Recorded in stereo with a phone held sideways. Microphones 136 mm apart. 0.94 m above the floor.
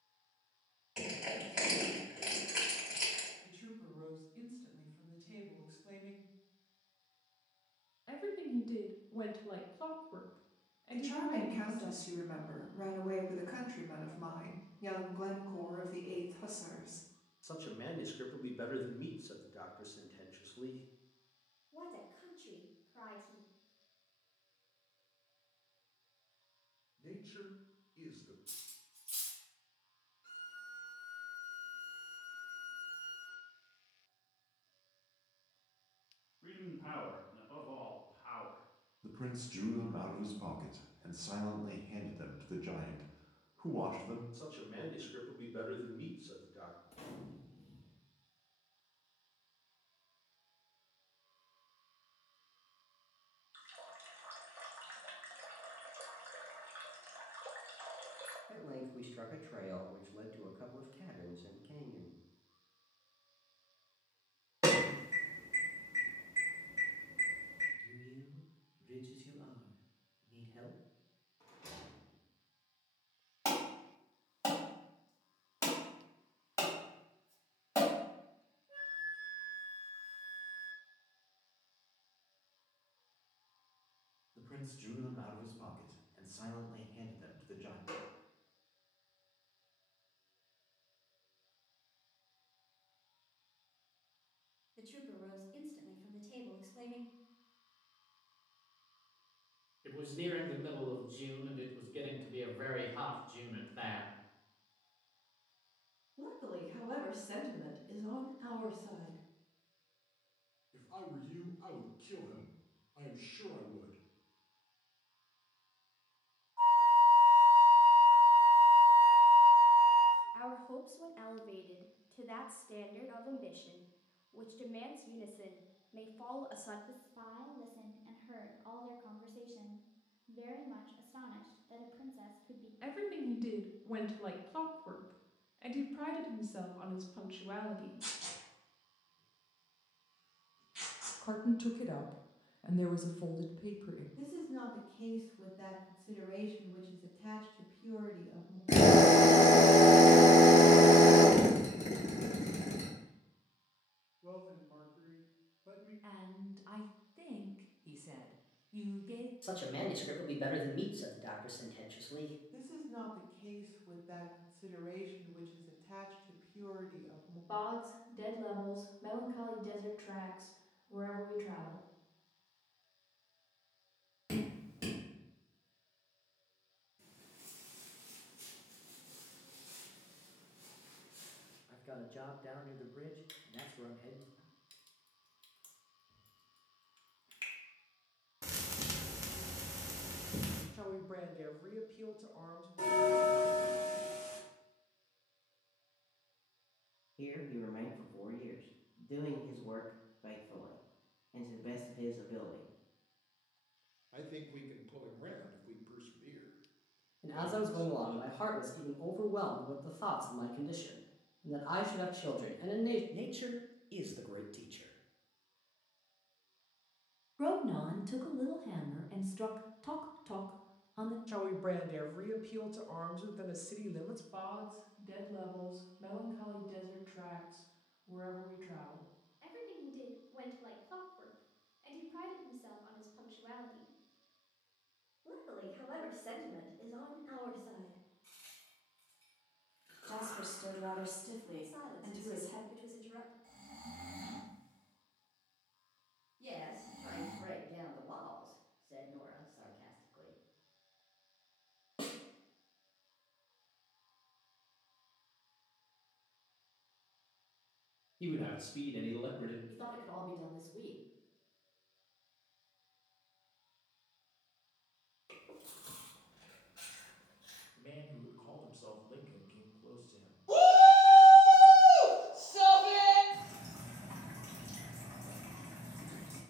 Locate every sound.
1.0 s crushing: 5° right (ahead or behind), 2.0 m
3.4 s a woman speaking: 15° right (ahead or behind), 1.6 m
8.1 s a woman speaking: 30° left (ahead or behind), 0.6 m
10.9 s a woman speaking: 25° left (ahead or behind), 1.0 m
17.4 s a man speaking: 20° left (ahead or behind), 0.6 m
21.7 s a woman speaking: 25° left (ahead or behind), 1.1 m
27.0 s a man speaking: 30° left (ahead or behind), 1.1 m
28.5 s cutlery clinking: 45° right (ahead or behind), 1.2 m
30.2 s a violin: 35° left (ahead or behind), 1.0 m
36.4 s a man speaking: 45° left (ahead or behind), 1.2 m
39.0 s a man speaking: 30° right (ahead or behind), 0.5 m
44.3 s a man speaking: 20° left (ahead or behind), 1.1 m
46.9 s a gunshot: 50° left (ahead or behind), 0.5 m
53.5 s a running tap: 15° right (ahead or behind), 0.6 m
58.5 s a man speaking: 15° right (ahead or behind), 0.7 m
64.6 s an alarm: 25° right (ahead or behind), 0.8 m
67.8 s a man speaking: 10° right (ahead or behind), 1.1 m
71.4 s a rattle: 25° left (ahead or behind), 1.1 m
73.5 s an alarm: 25° left (ahead or behind), 1.3 m
78.7 s a flute: 30° right (ahead or behind), 0.9 m
84.3 s a man speaking: 20° left (ahead or behind), 1.2 m
87.9 s a gunshot: 25° left (ahead or behind), 1.0 m
94.8 s a woman speaking: centre (ahead or behind), 1.4 m
99.8 s a man speaking: 15° right (ahead or behind), 1.2 m
106.2 s a woman speaking: 50° right (ahead or behind), 1.2 m
110.7 s a man speaking: 35° left (ahead or behind), 1.0 m
116.6 s a flute: 20° right (ahead or behind), 0.8 m
120.3 s a woman speaking: 15° left (ahead or behind), 0.6 m
126.9 s a woman speaking: 45° right (ahead or behind), 0.5 m
132.8 s a woman speaking: 5° right (ahead or behind), 0.7 m
138.0 s tearing paper: 5° right (ahead or behind), 1.7 m
141.2 s a woman speaking: 35° left (ahead or behind), 0.5 m
144.2 s a woman speaking: 5° left (ahead or behind), 1.6 m
148.7 s a drill: 55° left (ahead or behind), 0.7 m
154.2 s a man speaking: 20° right (ahead or behind), 0.9 m
156.0 s a woman speaking: 15° right (ahead or behind), 0.5 m
159.4 s a man speaking: 40° left (ahead or behind), 0.8 m
162.5 s a woman speaking: 15° right (ahead or behind), 1.1 m
167.5 s a woman speaking: 20° left (ahead or behind), 1.5 m
174.3 s dripping: 20° right (ahead or behind), 1.9 m
177.0 s footsteps: 20° right (ahead or behind), 0.9 m; by 181.6 s 15° right (ahead or behind), 2.5 m
181.7 s a man speaking: 10° left (ahead or behind), 0.6 m
183.3 s crushing: 35° right (ahead or behind), 0.7 m
188.4 s a thud: 25° right (ahead or behind), 0.6 m
190.7 s a woman speaking: 5° right (ahead or behind), 0.7 m
192.8 s a bell: 65° left (ahead or behind), 0.7 m
197.2 s a man speaking: 50° left (ahead or behind), 0.6 m
204.1 s a man speaking: 70° right (ahead or behind), 0.6 m
207.2 s a man speaking: 30° left (ahead or behind), 0.6 m
213.1 s a man speaking: 45° right (ahead or behind), 0.5 m
217.4 s a woman speaking: centre (ahead or behind), 0.8 m
221.3 s a woman speaking: centre (ahead or behind), 0.5 m
224.3 s a woman speaking: 15° right (ahead or behind), 1.3 m
229.4 s a woman speaking: 25° right (ahead or behind), 1.1 m
235.2 s a woman speaking: 15° left (ahead or behind), 1.4 m
238.2 s a crack: 20° left (ahead or behind), 1.3 m
240.1 s a woman speaking: 35° right (ahead or behind), 1.7 m
241.6 s a woman speaking: 10° right (ahead or behind), 2 m
243.4 s snoring: 75° right (ahead or behind), 0.6 m
246.4 s a woman speaking: 25° right (ahead or behind), 1.1 m
252.0 s a snare drum: 40° left (ahead or behind), 0.6 m
258.2 s a man speaking: 40° left (ahead or behind), 0.7 m
259.7 s a woman speaking: 40° left (ahead or behind), 1.9 m
265.3 s chewing: 30° left (ahead or behind), 1.5 m
267.8 s a man speaking: 60° left (ahead or behind), 1.0 m
270.5 s a shout: 50° left (ahead or behind), 1.2 m
273.3 s dripping: 20° right (ahead or behind), 1.0 m